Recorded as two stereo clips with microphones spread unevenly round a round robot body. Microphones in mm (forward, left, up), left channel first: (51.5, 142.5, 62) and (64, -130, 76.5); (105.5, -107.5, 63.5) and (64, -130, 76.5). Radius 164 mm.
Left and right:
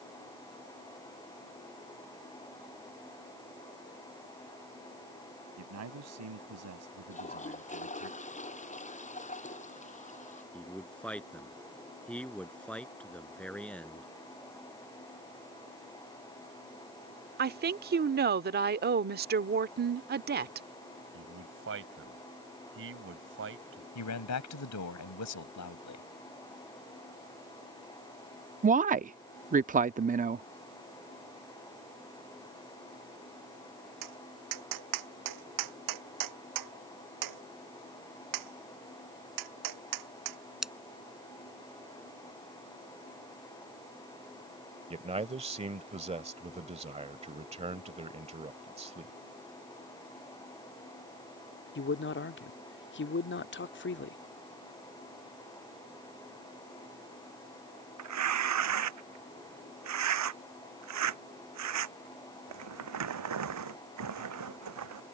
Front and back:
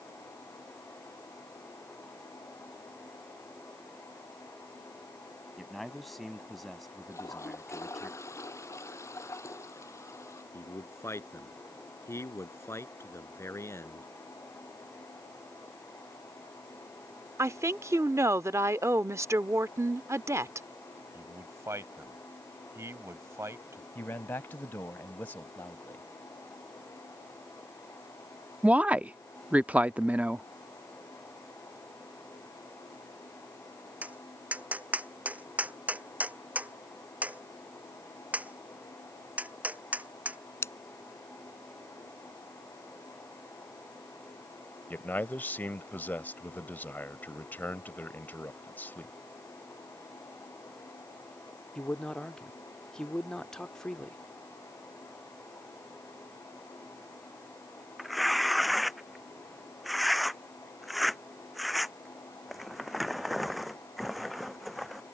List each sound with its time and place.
5.6 s a man speaking: 60° right
7.1 s a toilet flushing: 30° left
10.5 s a man speaking: 5° left
17.4 s a woman speaking: 135° right
21.1 s a man speaking: 135° right
23.9 s a man speaking: 80° left
28.6 s a woman speaking: 85° right
34.0 s tapping: 95° right
40.6 s scissors: straight ahead
44.9 s a man speaking: 20° right
51.8 s a man speaking: 80° left
58.0 s tearing paper: 65° right